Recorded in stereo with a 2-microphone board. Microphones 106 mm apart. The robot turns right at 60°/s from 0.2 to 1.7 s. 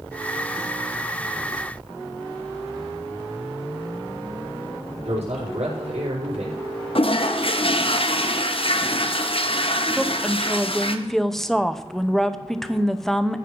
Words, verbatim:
There was not a breath of air moving. Cook until a grain feels soft when rubbed between the thumb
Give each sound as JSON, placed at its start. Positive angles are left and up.
{"t": 5.0, "sound": "a man speaking", "side_deg": -80, "distance_m": 6.0}
{"t": 7.0, "sound": "a toilet flushing", "side_deg": 60, "distance_m": 0.9}
{"t": 10.0, "sound": "a woman speaking", "side_deg": 5, "distance_m": 0.7}